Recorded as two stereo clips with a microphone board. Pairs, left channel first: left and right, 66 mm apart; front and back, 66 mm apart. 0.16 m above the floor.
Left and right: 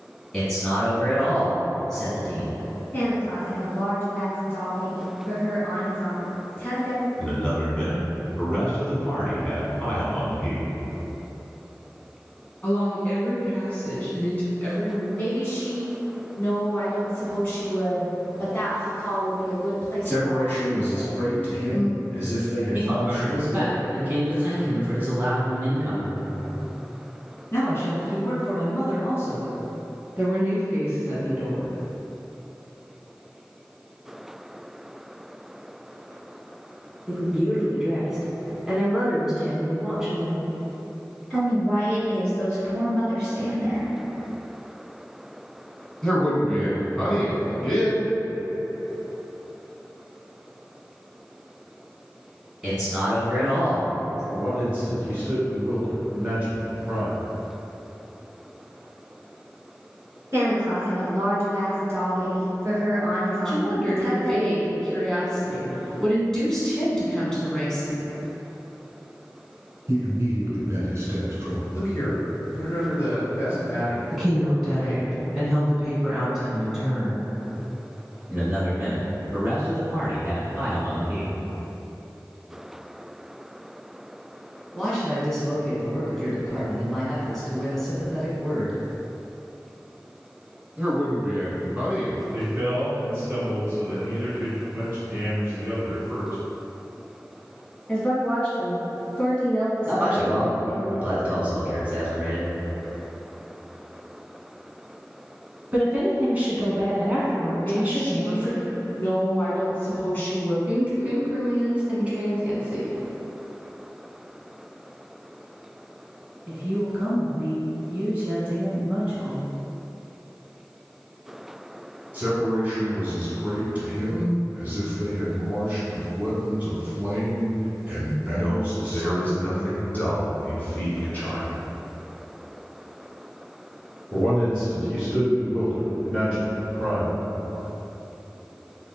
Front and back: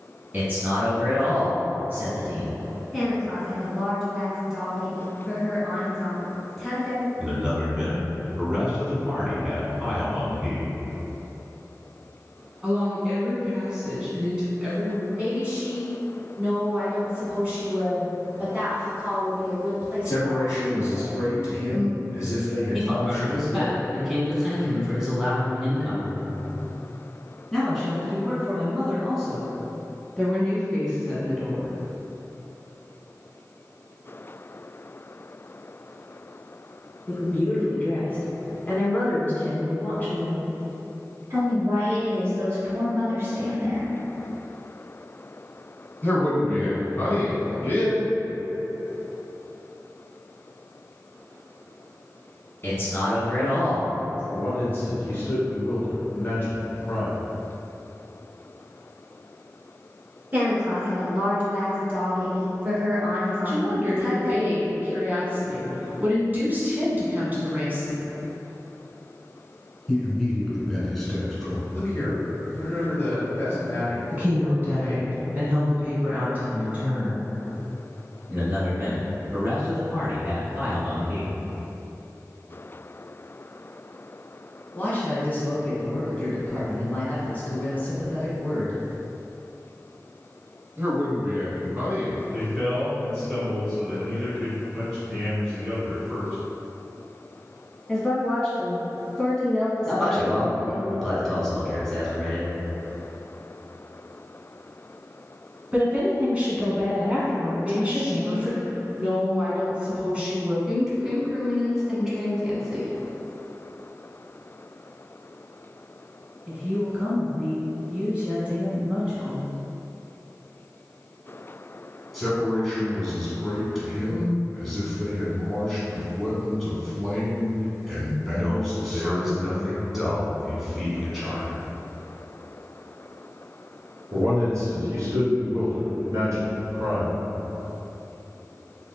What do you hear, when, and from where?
0.3 s a man speaking: 160° left, 1.1 m
2.9 s a woman speaking: 95° left, 1.8 m
7.2 s a man speaking: 130° left, 1.4 m
12.6 s a woman speaking: 115° left, 1.6 m
15.1 s a woman speaking: 130° left, 1.3 m
20.1 s a man speaking: 30° left, 1.5 m
22.7 s a man speaking: 105° right, 1.2 m
27.5 s a man speaking: 85° left, 1.9 m
30.2 s a woman speaking: 85° right, 1.1 m
37.1 s a woman speaking: 15° right, 1.5 m
41.3 s a woman speaking: 160° right, 2.0 m
46.0 s a man speaking: 20° left, 1.3 m
52.6 s a man speaking: 10° right, 1.5 m
54.3 s a man speaking: 40° right, 1.2 m
60.3 s a woman speaking: 130° right, 1.9 m
63.5 s a woman speaking: 160° left, 1.2 m
69.9 s a man speaking: 85° right, 1.4 m
71.7 s a man speaking: 55° left, 1.8 m
74.1 s a woman speaking: 170° right, 1.7 m
78.3 s a man speaking: 145° right, 1.9 m
84.7 s a man speaking: 10° left, 1.3 m
90.8 s a man speaking: 150° right, 1.2 m
92.3 s a man speaking: 95° right, 1.4 m
97.9 s a woman speaking: 55° left, 1.3 m
99.9 s a man speaking: 75° right, 1.2 m
105.7 s a woman speaking: 130° right, 1.1 m
107.6 s a woman speaking: 120° left, 1.2 m
110.7 s a woman speaking: 110° right, 1.1 m
116.5 s a woman speaking: 125° right, 1.1 m
122.1 s a man speaking: 95° right, 1.3 m
128.4 s a man speaking: 95° left, 1.3 m
134.1 s a man speaking: 165° right, 1.7 m